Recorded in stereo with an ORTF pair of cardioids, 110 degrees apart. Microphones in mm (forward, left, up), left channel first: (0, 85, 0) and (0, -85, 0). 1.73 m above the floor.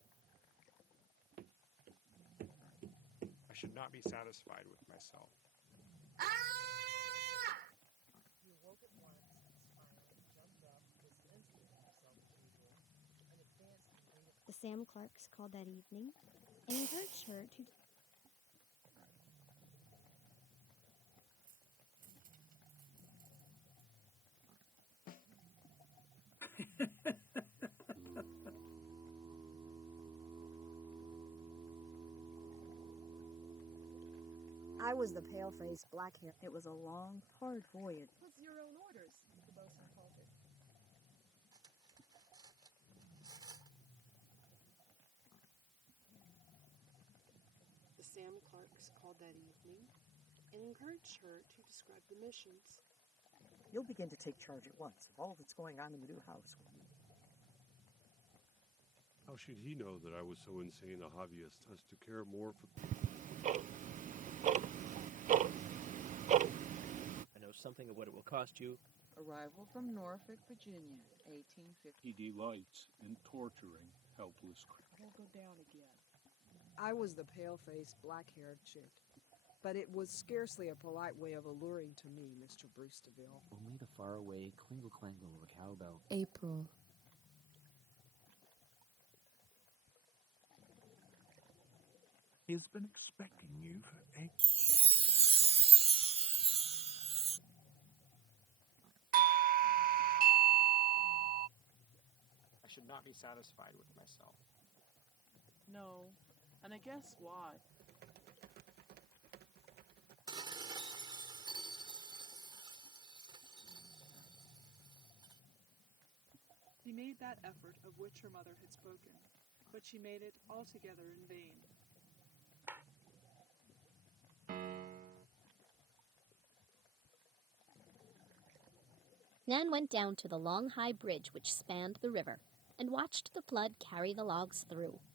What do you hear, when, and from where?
1.4 s running footsteps: 70° right; by 4.5 s 35° right
3.5 s a man speaking: 60° left
6.2 s a scream: 70° right
8.4 s a woman speaking: 70° right
14.5 s a woman speaking: 35° left
16.7 s frying: 45° right
21.4 s keys jangling: 60° right
25.1 s a snare drum: 55° left
26.4 s a giggle: 10° left
27.9 s singing: 25° right
34.8 s a woman speaking: 20° right
36.4 s a woman speaking: 15° left
38.2 s a woman speaking: 55° right
41.5 s cutlery clinking: 25° right
48.0 s a woman speaking: 50° right
53.7 s a man speaking: 15° left
59.3 s a man speaking: straight ahead
62.8 s ticking: 50° right
67.3 s a man speaking: 55° right
69.2 s a woman speaking: 5° right
72.0 s a man speaking: 35° right
74.9 s a woman speaking: 50° right
76.8 s a woman speaking: 70° left
83.5 s a man speaking: 30° right
86.1 s a woman speaking: 25° right
92.5 s a man speaking: 10° left
94.4 s a chime: 35° right
99.1 s a doorbell: 60° right
102.6 s a man speaking: 25° left
105.7 s a woman speaking: 5° right
107.7 s typing on a keyboard: 65° right
110.3 s dishes clattering: 25° right
116.8 s a woman speaking: 65° right
122.7 s a clap: 15° right
124.5 s a piano: 60° right
129.5 s a woman speaking: 30° right